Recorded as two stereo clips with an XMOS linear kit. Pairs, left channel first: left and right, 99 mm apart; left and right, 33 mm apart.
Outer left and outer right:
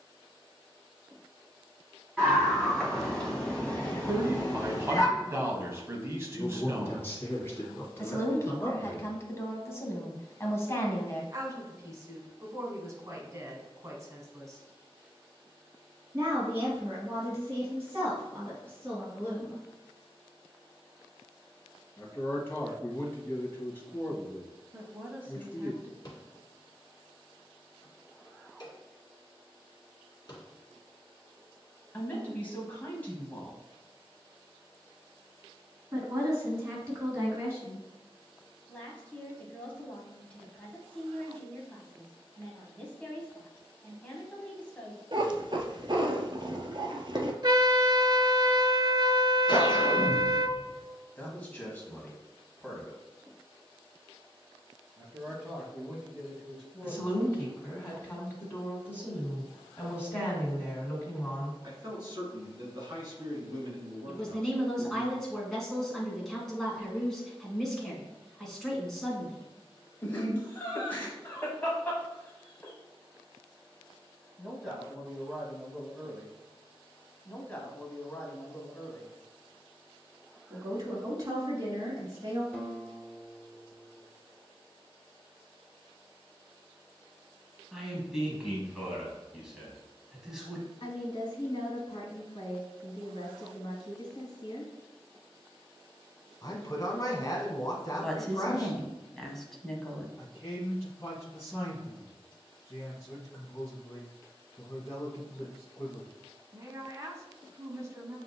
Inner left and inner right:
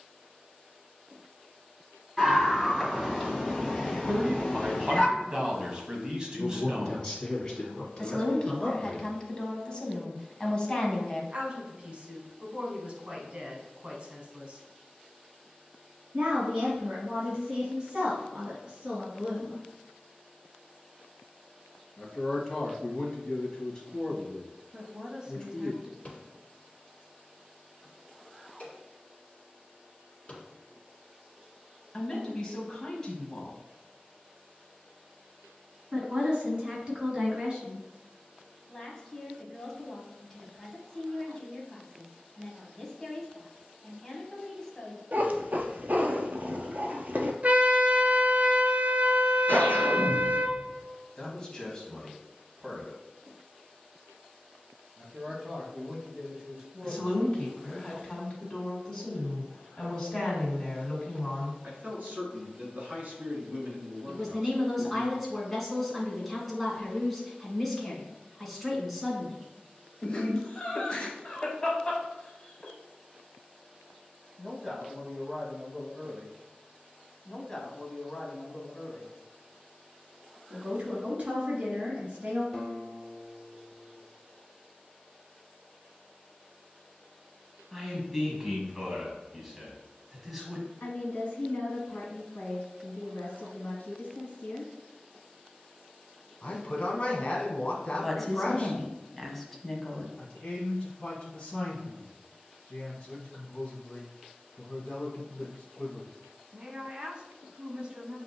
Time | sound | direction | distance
2.2 | a scream | centre (ahead or behind) | 1.7 m
4.1 | a man speaking | 25° right (ahead or behind) | 1.0 m
6.3 | a man speaking | 25° left (ahead or behind) | 2 m
8.0 | a woman speaking | 30° left (ahead or behind) | 1.1 m
11.3 | a woman speaking | 35° right (ahead or behind) | 1.3 m
16.1 | a woman speaking | 25° right (ahead or behind) | 1.8 m
22.0 | a man speaking | 20° left (ahead or behind) | 1.6 m
24.7 | a woman speaking | 20° right (ahead or behind) | 1.0 m
26.0 | a rattle | 45° left (ahead or behind) | 2 m
31.9 | a woman speaking | 20° left (ahead or behind) | 1.2 m
35.9 | a woman speaking | 30° right (ahead or behind) | 2.5 m
38.7 | a woman speaking | 15° left (ahead or behind) | 1.4 m
45.1 | a cat meowing | 55° right (ahead or behind) | 0.7 m
47.4 | a trumpet | 45° right (ahead or behind) | 0.5 m
49.5 | a whoosh | 50° left (ahead or behind) | 1.8 m
51.2 | a man speaking | 20° left (ahead or behind) | 1.5 m
55.0 | a man speaking | 5° right (ahead or behind) | 1.0 m
56.8 | a woman speaking | 25° left (ahead or behind) | 2.5 m
61.6 | a man speaking | 45° right (ahead or behind) | 2.5 m
64.1 | a woman speaking | 5° left (ahead or behind) | 1.8 m
70.0 | laughter | 20° left (ahead or behind) | 1.1 m
74.4 | a man speaking | centre (ahead or behind) | 1.0 m
77.2 | a man speaking | 20° left (ahead or behind) | 1.1 m
80.5 | a woman speaking | 40° right (ahead or behind) | 2.5 m
82.5 | a guitar | 10° left (ahead or behind) | 1.8 m
87.7 | a man speaking | 5° right (ahead or behind) | 1.1 m
90.8 | a woman speaking | 45° left (ahead or behind) | 1.9 m
96.4 | a man speaking | 40° left (ahead or behind) | 1.4 m
98.0 | a woman speaking | 5° left (ahead or behind) | 1.1 m
100.2 | a man speaking | 30° left (ahead or behind) | 1.2 m
106.5 | a woman speaking | 30° right (ahead or behind) | 1.1 m